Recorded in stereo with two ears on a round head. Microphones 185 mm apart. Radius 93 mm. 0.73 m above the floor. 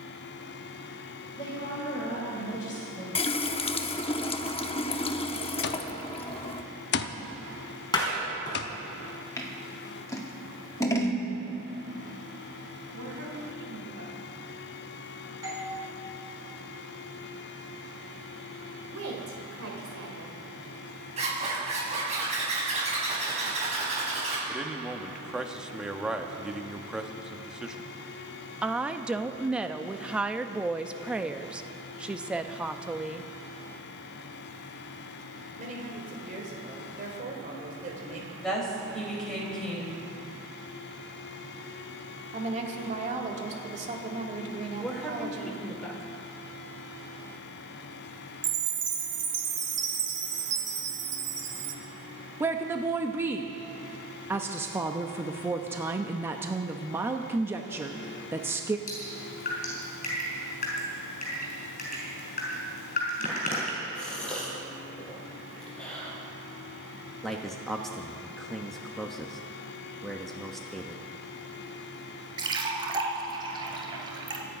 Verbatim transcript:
At any moment, crisis may arise needing your presence and decision. I don't meddle with hired boys' prayers, she said haughtily. Many hundreds of years ago, their forefathers lived in England. Thus, he became king. I'm an exobiologist with a supplementary degree in anthropology. Where can the boy be? Asked his father for the fourth time in that tone of mild conjecture that skipped. Life is obstinate and clings closest where it is most able.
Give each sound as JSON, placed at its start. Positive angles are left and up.
{"t": 1.4, "sound": "a woman speaking", "side_deg": 20, "distance_m": 4.0}
{"t": 3.1, "sound": "a running tap", "side_deg": 25, "distance_m": 0.8}
{"t": 5.6, "sound": "an alarm clock", "side_deg": 50, "distance_m": 0.8}
{"t": 7.9, "sound": "a door slam", "side_deg": 20, "distance_m": 4.0}
{"t": 9.4, "sound": "scissors", "side_deg": 15, "distance_m": 2.0}
{"t": 12.9, "sound": "a woman speaking", "side_deg": -65, "distance_m": 5.5}
{"t": 15.4, "sound": "a doorbell", "side_deg": -20, "distance_m": 3.5}
{"t": 18.9, "sound": "a woman speaking", "side_deg": -65, "distance_m": 3.5}
{"t": 21.2, "sound": "a zipper", "side_deg": -35, "distance_m": 6.0}
{"t": 24.5, "sound": "a man speaking", "side_deg": -5, "distance_m": 1.0}
{"t": 28.6, "sound": "a woman speaking", "side_deg": -5, "distance_m": 0.5}
{"t": 35.6, "sound": "a woman speaking", "side_deg": -35, "distance_m": 3.5}
{"t": 38.4, "sound": "a woman speaking", "side_deg": 5, "distance_m": 4.5}
{"t": 42.3, "sound": "a woman speaking", "side_deg": -35, "distance_m": 2.0}
{"t": 44.8, "sound": "a woman speaking", "side_deg": 5, "distance_m": 3.0}
{"t": 48.4, "sound": "a chime", "side_deg": -60, "distance_m": 1.8}
{"t": 52.4, "sound": "a woman speaking", "side_deg": -10, "distance_m": 0.7}
{"t": 58.9, "sound": "dripping", "side_deg": 35, "distance_m": 5.5}
{"t": 64.0, "sound": "a gasp", "side_deg": 5, "distance_m": 4.0}
{"t": 67.2, "sound": "a man speaking", "side_deg": 0, "distance_m": 0.9}
{"t": 72.4, "sound": "a splash", "side_deg": -20, "distance_m": 2.0}